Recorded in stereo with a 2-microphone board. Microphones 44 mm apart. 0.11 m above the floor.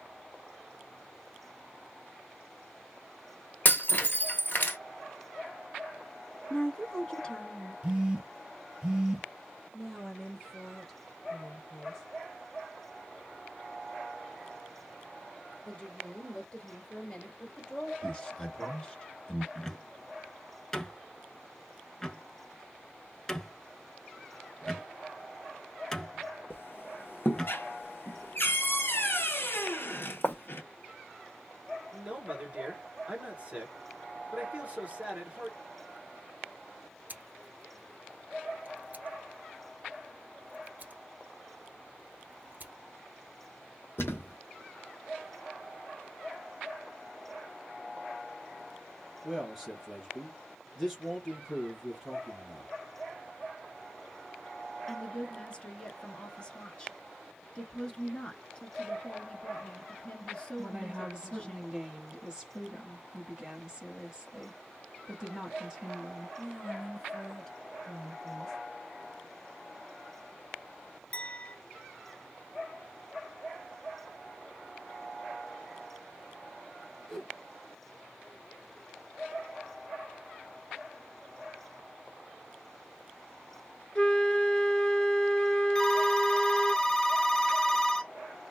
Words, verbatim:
Now you hold your tongue. Now I'm in for it. The dragoon looked at him for a minute with the drawer. Yes, I promised. And no, Mother dear, I'm not sick, but I feel so sad at heart. Well, said Fledgeby, this won't improve with talking about it. And the good master yet from office watch deposed me not till to the hall he brought me the pen was so what I have certainly gained is freedom, he began seriously, but did not continue. Now I'm for it. Oh,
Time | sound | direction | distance
3.6 | breaking glass | 45° left (ahead or behind) | 1.3 m
6.5 | a woman speaking | 20° left (ahead or behind) | 1.1 m
7.8 | a phone buzzing | 25° right (ahead or behind) | 0.9 m
9.7 | a woman speaking | 5° left (ahead or behind) | 1.7 m
15.7 | a woman speaking | 15° left (ahead or behind) | 1.7 m
18.0 | a man speaking | 20° left (ahead or behind) | 1.5 m
19.6 | a cupboard door | 10° left (ahead or behind) | 0.6 m
26.5 | a squeak | 60° left (ahead or behind) | 0.8 m
30.2 | writing | 50° left (ahead or behind) | 0.6 m
31.9 | a man speaking | 30° right (ahead or behind) | 1.2 m
37.1 | scissors | 45° right (ahead or behind) | 0.9 m
44.0 | a thud | 70° left (ahead or behind) | 0.7 m
49.2 | a man speaking | centre (ahead or behind) | 1.8 m
54.9 | a woman speaking | 25° left (ahead or behind) | 1.2 m
60.6 | a woman speaking | 10° right (ahead or behind) | 1.3 m
66.4 | a woman speaking | 10° left (ahead or behind) | 1.1 m
71.1 | a clink | 35° left (ahead or behind) | 0.8 m
77.1 | a whoosh | 10° left (ahead or behind) | 1.8 m
84.0 | a flute | 15° left (ahead or behind) | 1.4 m
85.8 | a phone ringing | 15° left (ahead or behind) | 1.5 m